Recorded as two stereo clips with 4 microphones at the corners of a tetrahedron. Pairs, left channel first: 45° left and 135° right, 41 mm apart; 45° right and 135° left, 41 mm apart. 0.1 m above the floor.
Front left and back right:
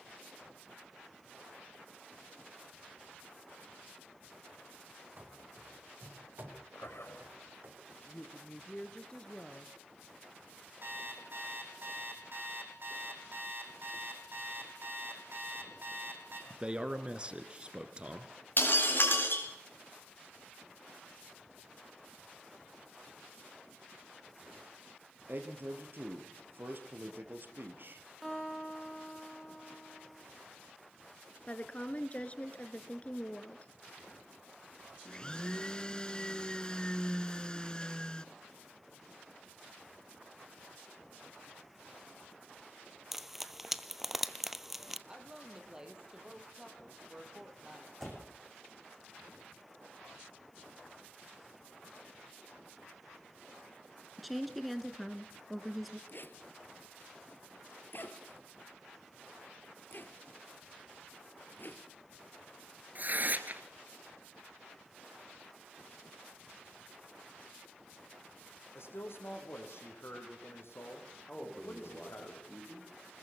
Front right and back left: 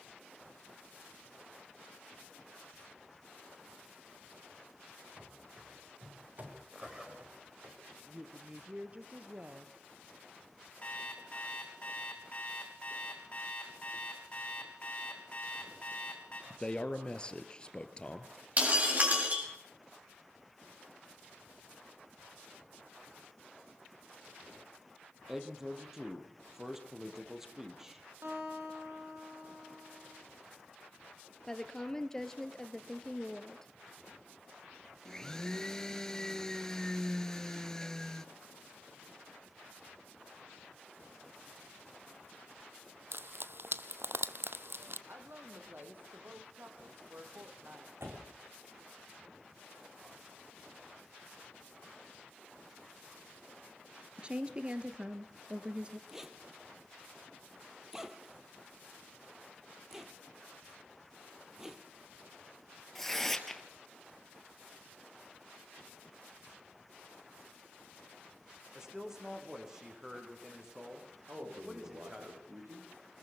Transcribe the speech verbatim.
You can meet here just as well. They are a message, spoke Tom. Station thirty-two, first political speech. By the common judgment of the thinking world. I've loaned the place to both couples for a fortnight. Change began to come over his head. A still small voice he heard within his soul. Oh, what is it?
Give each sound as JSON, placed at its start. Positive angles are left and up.
{"t": 5.2, "sound": "running footsteps", "azimuth_deg": -175, "distance_m": 4.5}
{"t": 6.7, "sound": "a zipper", "azimuth_deg": 55, "distance_m": 7.5}
{"t": 8.1, "sound": "a woman speaking", "azimuth_deg": 105, "distance_m": 1.7}
{"t": 10.8, "sound": "an alarm clock", "azimuth_deg": -105, "distance_m": 4.0}
{"t": 16.5, "sound": "a man speaking", "azimuth_deg": -95, "distance_m": 1.8}
{"t": 18.6, "sound": "breaking glass", "azimuth_deg": 80, "distance_m": 7.5}
{"t": 25.3, "sound": "a man speaking", "azimuth_deg": -150, "distance_m": 3.0}
{"t": 28.2, "sound": "a guitar", "azimuth_deg": 135, "distance_m": 7.5}
{"t": 31.5, "sound": "a woman speaking", "azimuth_deg": 25, "distance_m": 1.3}
{"t": 35.0, "sound": "a blender", "azimuth_deg": 10, "distance_m": 0.5}
{"t": 43.1, "sound": "frying", "azimuth_deg": 140, "distance_m": 0.7}
{"t": 45.1, "sound": "a woman speaking", "azimuth_deg": 155, "distance_m": 3.5}
{"t": 48.0, "sound": "a door slam", "azimuth_deg": 130, "distance_m": 6.0}
{"t": 54.2, "sound": "a woman speaking", "azimuth_deg": 140, "distance_m": 1.2}
{"t": 56.1, "sound": "a zipper", "azimuth_deg": 55, "distance_m": 1.7}
{"t": 63.0, "sound": "tearing paper", "azimuth_deg": -125, "distance_m": 1.8}
{"t": 68.8, "sound": "a man speaking", "azimuth_deg": 55, "distance_m": 5.5}
{"t": 71.3, "sound": "a man speaking", "azimuth_deg": 120, "distance_m": 9.0}